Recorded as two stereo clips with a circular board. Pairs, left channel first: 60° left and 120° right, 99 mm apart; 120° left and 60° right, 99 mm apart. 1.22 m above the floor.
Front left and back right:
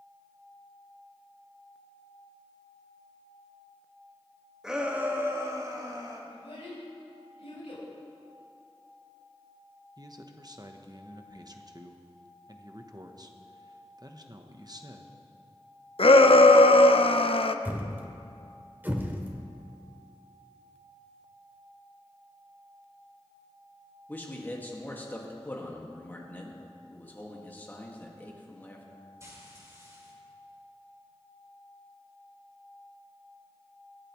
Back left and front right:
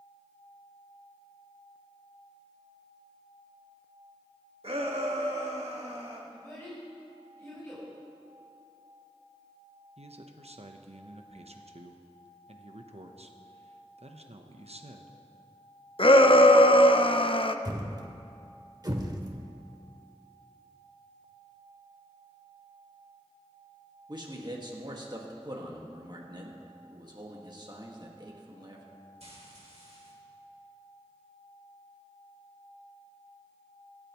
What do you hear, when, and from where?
4.6 s a shout: 35° right, 1.6 m; by 6.2 s 70° right, 2.5 m
6.3 s a child speaking: 50° left, 5 m
10.0 s a man speaking: 70° right, 0.9 m
16.0 s a shout: 90° left, 0.6 m
17.6 s a thud: 60° right, 1.0 m
24.1 s a man speaking: 10° right, 1.8 m
29.2 s frying: 60° right, 3 m